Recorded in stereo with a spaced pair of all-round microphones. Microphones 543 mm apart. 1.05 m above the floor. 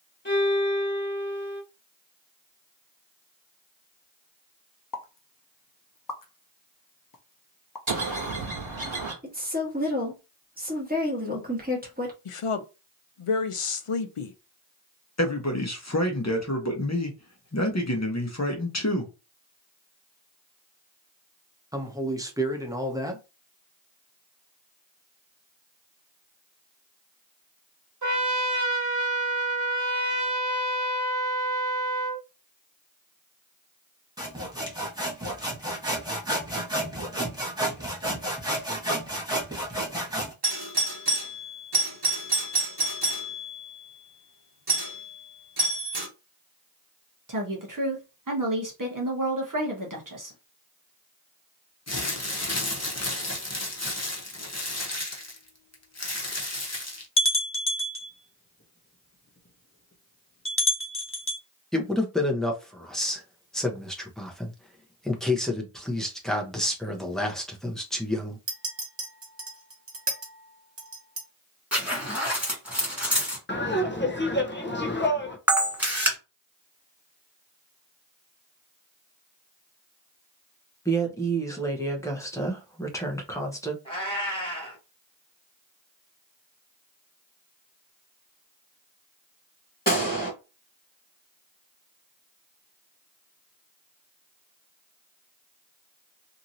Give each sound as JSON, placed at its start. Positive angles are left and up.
{"t": 0.2, "sound": "a violin", "side_deg": 20, "distance_m": 1.0}
{"t": 4.9, "sound": "a pop", "side_deg": 40, "distance_m": 0.5}
{"t": 7.9, "sound": "a bird", "side_deg": -60, "distance_m": 1.5}
{"t": 9.2, "sound": "a woman speaking", "side_deg": -15, "distance_m": 1.3}
{"t": 12.2, "sound": "a woman speaking", "side_deg": 70, "distance_m": 0.6}
{"t": 15.2, "sound": "a man speaking", "side_deg": 30, "distance_m": 0.8}
{"t": 21.7, "sound": "a man speaking", "side_deg": -5, "distance_m": 0.7}
{"t": 28.0, "sound": "a trumpet", "side_deg": -35, "distance_m": 0.7}
{"t": 34.2, "sound": "sawing", "side_deg": -10, "distance_m": 1.2}
{"t": 40.4, "sound": "a doorbell", "side_deg": -45, "distance_m": 1.4}
{"t": 47.3, "sound": "a woman speaking", "side_deg": -35, "distance_m": 0.9}
{"t": 51.9, "sound": "crumpling", "side_deg": 30, "distance_m": 0.8}
{"t": 57.2, "sound": "a bell", "side_deg": 25, "distance_m": 0.6}
{"t": 61.7, "sound": "a man speaking", "side_deg": 0, "distance_m": 0.6}
{"t": 68.5, "sound": "a clink", "side_deg": -50, "distance_m": 0.9}
{"t": 71.7, "sound": "a zipper", "side_deg": 0, "distance_m": 1.9}
{"t": 73.5, "sound": "laughter", "side_deg": 20, "distance_m": 0.5}
{"t": 75.5, "sound": "a camera shutter", "side_deg": -5, "distance_m": 1.7}
{"t": 80.8, "sound": "a woman speaking", "side_deg": 5, "distance_m": 0.7}
{"t": 83.8, "sound": "a cat meowing", "side_deg": 10, "distance_m": 1.5}
{"t": 89.9, "sound": "a gunshot", "side_deg": 15, "distance_m": 1.5}